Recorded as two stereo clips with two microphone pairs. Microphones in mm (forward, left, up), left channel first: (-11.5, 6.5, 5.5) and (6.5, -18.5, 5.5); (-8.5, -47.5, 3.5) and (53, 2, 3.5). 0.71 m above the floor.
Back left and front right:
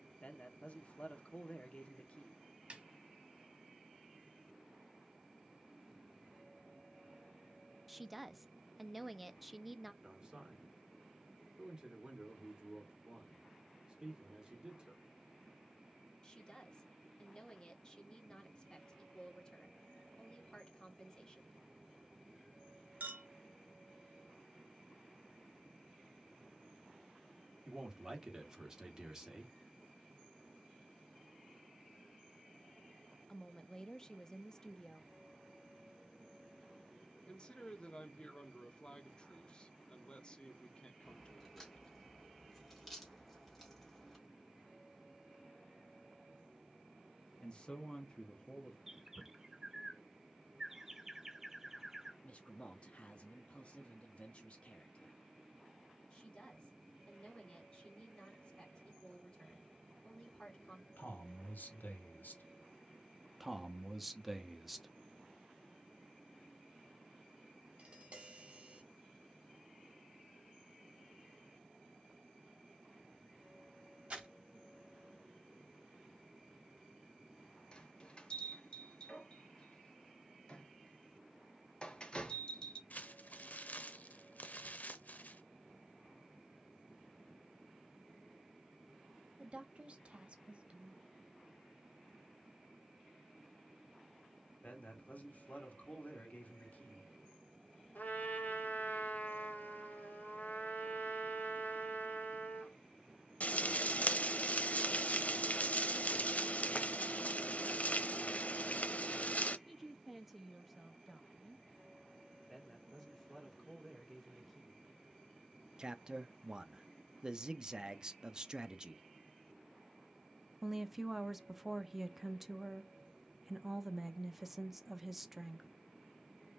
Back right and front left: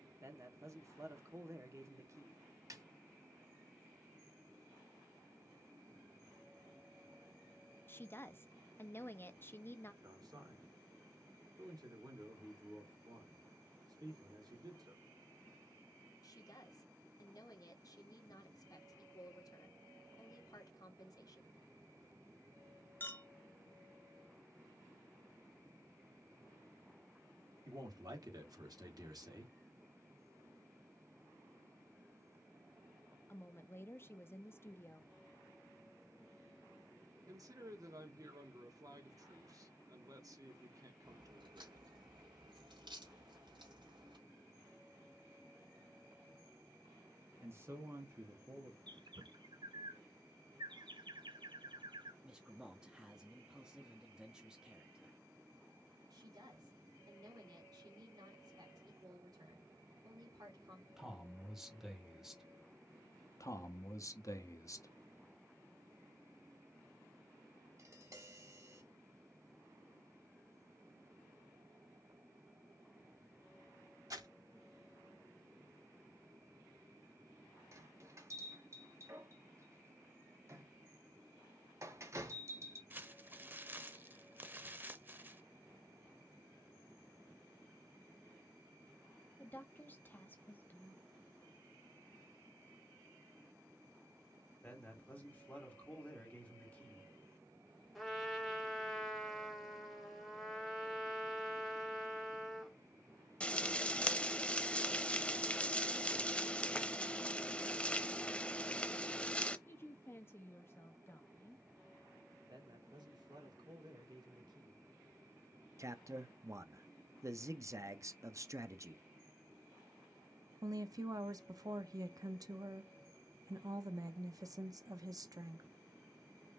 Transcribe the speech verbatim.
Then that pleasant flood of cold air gave him the key. She does, and knowing it, she need not outside. Going to the window, he drew up the blind, speaking as he did so. She does, and knowing it, she need not expect equal return, only part compensation. You won't like it at first, I dare say. A moment later, she was in the studio. Consider that I'm here under a flag of truce, and let's see if we can't come to an agreement. And so on through the whole of... Miss Grammont has an impulsive and adventurous character. She does, and knowing it, she need not expect equal return, only part compensation. Tom was dazed. Tom was dazed. The doctor's task was done. Then that pleasant flood of cold air gave him the key. Did you fancy yourself dying? Then that pleasant flood of cold air gave him the key. Chapter one. The Zigzags of Strategy. Only a few hours before he had come to her in all the magnificence of his strength.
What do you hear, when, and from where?
0.2 s a man speaking: 85° left, 1.3 m
2.7 s a snare drum: 5° right, 1.2 m
7.9 s a woman speaking: 140° right, 0.6 m
10.0 s a man speaking: 10° left, 2.5 m
16.2 s a woman speaking: 170° right, 1.6 m
23.0 s a clink: 75° right, 1.0 m
27.6 s a man speaking: 15° left, 2 m
33.3 s a woman speaking: 175° right, 0.7 m
37.3 s a man speaking: 70° left, 1.5 m
41.0 s a crack: 40° left, 3 m
47.4 s a man speaking: 80° left, 1.2 m
48.9 s a bird: 20° left, 0.9 m
52.2 s a man speaking: 115° left, 0.9 m
56.1 s a woman speaking: 55° left, 2 m
61.0 s a man speaking: 125° left, 2 m
63.4 s a man speaking: 140° right, 1.0 m
67.8 s tapping: 5° right, 2 m
74.1 s crumpling: straight ahead, 3 m
77.7 s a bell: 75° left, 1.4 m
82.9 s crumpling: 100° left, 0.8 m
89.4 s a woman speaking: 85° right, 1.2 m
94.6 s a man speaking: 150° left, 2.5 m
98.0 s a trumpet: 130° left, 1.8 m
103.4 s frying: 150° left, 0.7 m
109.7 s a woman speaking: 140° right, 0.7 m
112.5 s a man speaking: 40° left, 2.0 m
115.8 s a man speaking: 5° left, 0.6 m
120.6 s a woman speaking: 25° left, 0.7 m